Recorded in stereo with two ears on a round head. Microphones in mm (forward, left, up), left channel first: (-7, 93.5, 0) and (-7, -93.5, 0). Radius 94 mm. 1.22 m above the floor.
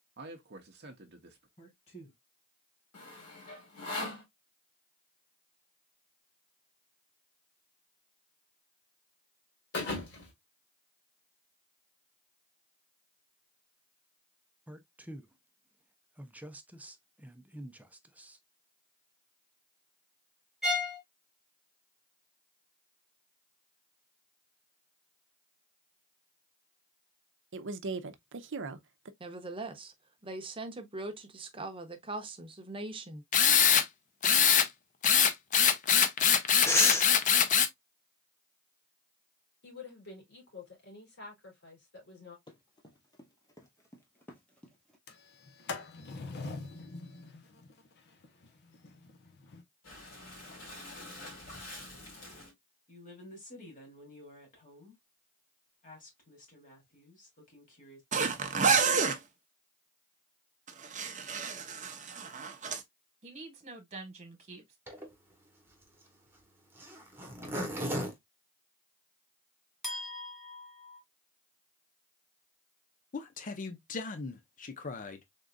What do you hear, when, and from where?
0.2 s a man speaking: 50° right (ahead or behind), 0.7 m
1.6 s a man speaking: 30° left (ahead or behind), 1.4 m
2.9 s sawing: 80° left, 2.5 m
9.7 s a thud: 55° left (ahead or behind), 2.0 m
14.7 s a man speaking: 10° right (ahead or behind), 0.6 m
20.6 s a violin: centre (ahead or behind), 1.4 m
27.5 s a woman speaking: 65° right (ahead or behind), 0.6 m
29.2 s a woman speaking: 25° right (ahead or behind), 0.7 m
33.3 s a drill: 35° left (ahead or behind), 0.6 m
36.7 s breathing: 15° left (ahead or behind), 1.0 m
39.6 s a woman speaking: 55° left (ahead or behind), 3 m
42.5 s running footsteps: 20° left (ahead or behind), 1.5 m; by 45.0 s centre (ahead or behind), 1.4 m
45.1 s a sliding door: 55° left (ahead or behind), 0.9 m
49.8 s breathing: 65° left (ahead or behind), 2.5 m
52.9 s a woman speaking: 40° left (ahead or behind), 2.5 m
58.1 s a zipper: 35° right (ahead or behind), 0.7 m
63.2 s a woman speaking: 30° right (ahead or behind), 1.2 m
64.9 s a zipper: 10° right (ahead or behind), 1.3 m
69.8 s a clink: centre (ahead or behind), 1.4 m
73.1 s a man speaking: 40° left (ahead or behind), 0.6 m